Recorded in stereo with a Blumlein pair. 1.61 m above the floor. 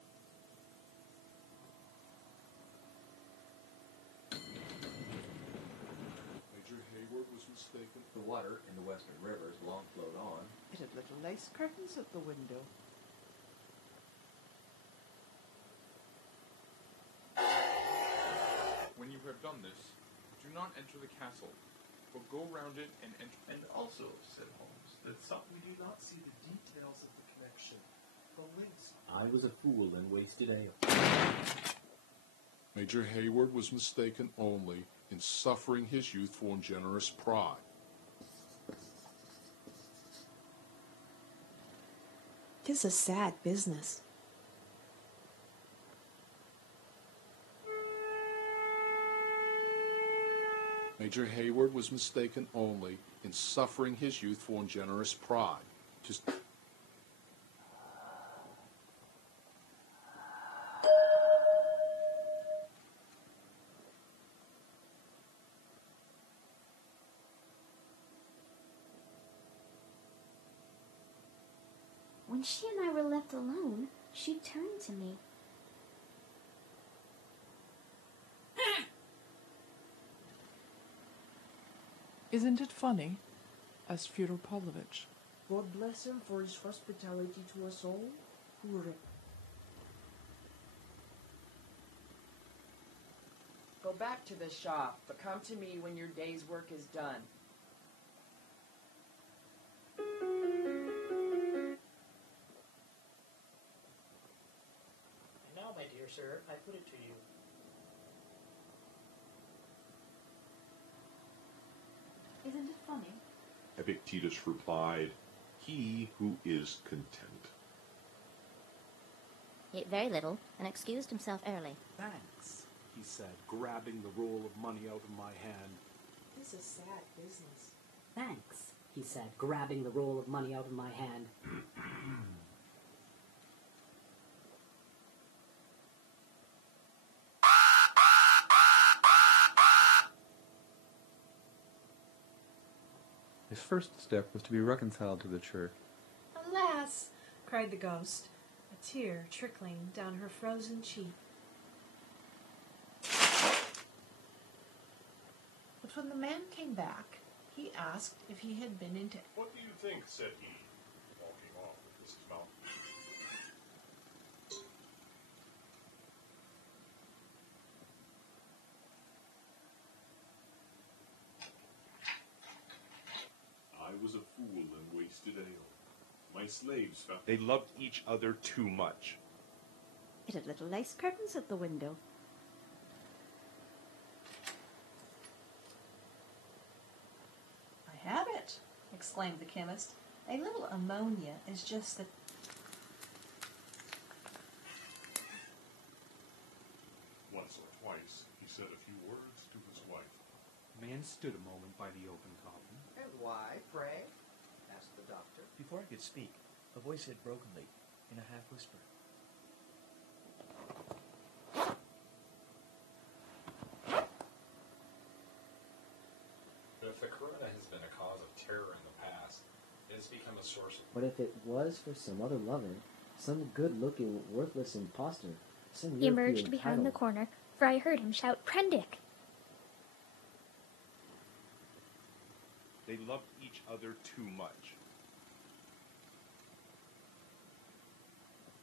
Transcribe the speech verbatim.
Major Hayward was mistaken. The water in the western rivers long flowed on. It had little lace curtains at the window. When you have done this, do not enter the castle, but go round it and enter. And also, said Holmes, that some we do not see the details of the connection. The links. I was a fool and wasted ale. Major Hayward was mistaken only in suffering his youthful and generous pride. Tis a sad business. Major Hayward was mistaken only in suffering his youthful and generous pride. Just When she and I were left alone, she turned to me. Isn't it funny? Asked Fyodor Pavlovich. God bless him for his hospitality to us all. Hooray. Go back to the shop, but come to me when your day's work is done. And now, my dear sir, I put it to you. Isn't it funny? Epictetus replied, he who is content. He ate very little and excused himself early. Thanks, he said, grabbing the roll of money out of my hand. This is sad business. Thanks, he said, grabbing the roll of money out of my hand. His first step was to be reconciled to the church. Alas, cried the ghost, a tear trickling down her frozen cheek. But when the man came back, he asked if he had been into... What do you think, said he, walking off with Missus Mountain. I was a fool and wasted ale. My slaves found they loved each other too much. It had little lace curtains at the window. I have it, exclaimed the chemist. A little ammonia is just the... Once or twice, he said a few words to his wife. The man stood a moment by the open coffin. And why, pray? Asked the doctor. Before I could speak, a voice said brokenly, in a half-whisper. But if the corona has been a cause of terror in the past, it has become a source of... But if it was for some other lover, some good-looking, worthless imposter, some He emerged behind title. the corner, for I heard him shout, Prendick! They loved each other too much.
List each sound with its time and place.
4.3 s a bell: 35° left, 0.7 m
6.5 s a man speaking: 45° left, 3 m
8.1 s a man speaking: 45° left, 3.5 m
10.7 s a woman speaking: 45° left, 1.5 m
17.4 s a zipper: 50° left, 5 m
19.0 s a man speaking: 20° left, 1.9 m
23.5 s a man speaking: 60° left, 4.5 m
25.5 s a man speaking: 65° left, 1.9 m
29.1 s a man speaking: 70° right, 0.5 m
30.8 s a gunshot: 35° left, 0.5 m
32.8 s a man speaking: 50° left, 0.6 m
38.2 s writing: 10° left, 2.0 m
42.6 s a woman speaking: 5° right, 0.8 m
47.6 s a flute: 65° left, 3.5 m
51.0 s a man speaking: 40° right, 0.7 m
56.3 s a snare drum: 20° left, 2.5 m
57.6 s breathing: 45° left, 3.5 m
60.8 s a bell: 65° left, 4 m
72.3 s a woman speaking: straight ahead, 1.7 m
78.6 s laughter: 20° left, 2.5 m
82.3 s a woman speaking: 25° left, 0.8 m
85.5 s a woman speaking: 45° left, 1.0 m
89.0 s an explosion: 70° left, 2 m
93.8 s a woman speaking: 10° left, 2.5 m
100.0 s a piano: 10° right, 1.2 m
105.4 s a man speaking: 45° left, 4.5 m
112.4 s a woman speaking: 35° left, 3.5 m
113.8 s a man speaking: 30° right, 1.0 m
119.7 s a woman speaking: 10° right, 0.6 m
122.0 s a man speaking: 15° right, 1.6 m
126.3 s a woman speaking: 30° left, 4 m
128.2 s a man speaking: 10° right, 1.8 m
131.4 s throat clearing: 30° left, 4 m
137.4 s an alarm: 60° right, 0.7 m
143.5 s a man speaking: 20° left, 0.8 m
146.3 s a woman speaking: 15° right, 2.5 m
153.0 s crumpling: 5° right, 0.8 m
155.8 s a woman speaking: 25° right, 1.8 m
159.4 s a man speaking: 55° left, 5 m
162.6 s a squeak: 65° left, 4.5 m
164.5 s a cowbell: 15° right, 1.9 m
171.4 s chewing: 50° left, 4 m
173.7 s a man speaking: 50° left, 4.5 m
177.3 s a man speaking: 55° right, 0.7 m
180.3 s a woman speaking: 10° left, 0.9 m
184.2 s keys jangling: 15° right, 1.6 m
187.9 s a woman speaking: 10° right, 3 m
192.3 s frying: 10° left, 0.9 m
194.6 s a squeak: 50° left, 1.5 m
197.3 s a man speaking: 60° left, 1.6 m
200.7 s a man speaking: 20° left, 1.5 m
203.0 s a man speaking: 55° left, 2.0 m
205.6 s a man speaking: 35° right, 1.3 m
210.4 s a zipper: 25° right, 1.0 m
216.8 s a man speaking: 50° left, 5 m
220.9 s a man speaking: 15° left, 1.5 m
226.0 s a woman speaking: 40° left, 0.5 m
232.9 s a man speaking: 30° left, 1.3 m